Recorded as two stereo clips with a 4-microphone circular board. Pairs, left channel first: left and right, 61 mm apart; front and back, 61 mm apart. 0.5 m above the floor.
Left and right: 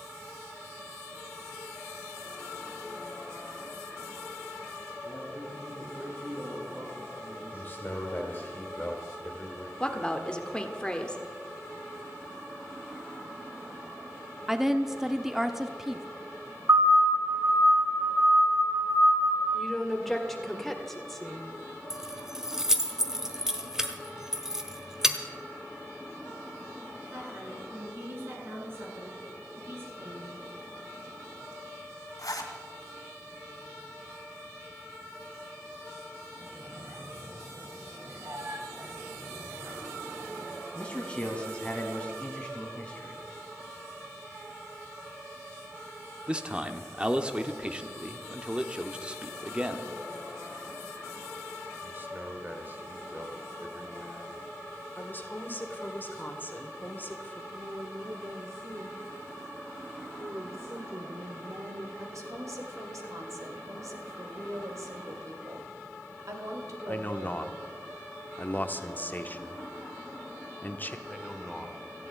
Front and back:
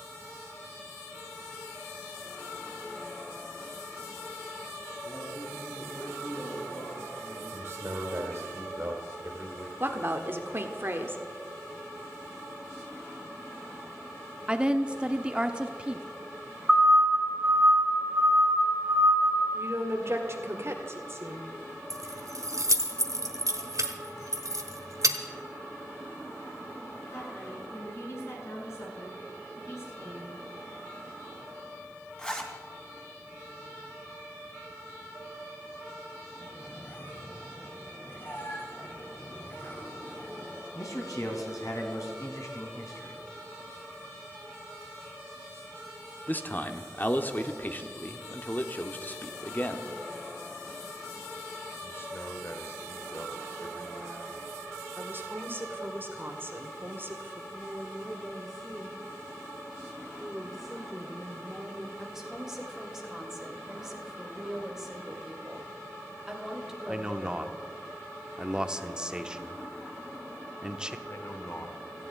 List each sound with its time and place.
5.0 s a man speaking: 20° right, 6 m; by 7.7 s 30° right, 7 m
7.5 s a man speaking: 145° left, 2.5 m
9.8 s a woman speaking: 160° left, 1.3 m
14.5 s a woman speaking: 155° right, 0.7 m
16.7 s a siren: 105° right, 3 m; by 19.4 s 140° right, 6.5 m
19.5 s a woman speaking: 175° left, 1.8 m
21.9 s keys jangling: 170° right, 1.2 m
27.1 s a woman speaking: 40° right, 6.5 m
32.2 s a zipper: 75° left, 2 m
36.4 s a squeak: 50° right, 1.7 m
40.8 s a man speaking: 20° left, 3.5 m
46.3 s a man speaking: 30° right, 0.9 m
51.8 s a man speaking: 40° right, 1.8 m
55.0 s a woman speaking: 140° left, 1.6 m
57.5 s a woman speaking: 95° right, 1.5 m
62.0 s a woman speaking: 100° right, 2.5 m
66.9 s a man speaking: 115° left, 0.8 m
71.1 s a man speaking: 5° right, 1.6 m